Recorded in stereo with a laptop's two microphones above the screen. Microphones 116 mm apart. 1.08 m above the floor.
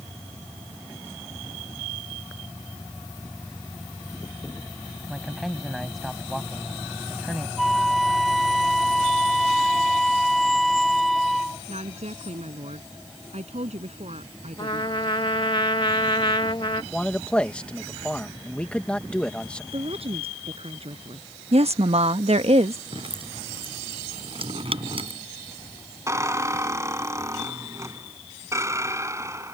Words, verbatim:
My companions and I stopped walking, turning. Not exactly, my lord. I told you before, I did not. Wanted a place to make a farm, and we could not do it on... The regiment, they cried joyfully. Yes, Mamma, there is.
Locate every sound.
5.1 s a man speaking: centre (ahead or behind)
7.6 s a flute: centre (ahead or behind)
11.7 s a woman speaking: 70° right (ahead or behind)
14.6 s a trumpet: 45° left (ahead or behind)
16.9 s a man speaking: 10° left (ahead or behind)
19.7 s a woman speaking: 55° right (ahead or behind)
21.5 s a woman speaking: 60° right (ahead or behind)
22.9 s dripping: 55° right (ahead or behind)
26.1 s a squeak: 25° right (ahead or behind)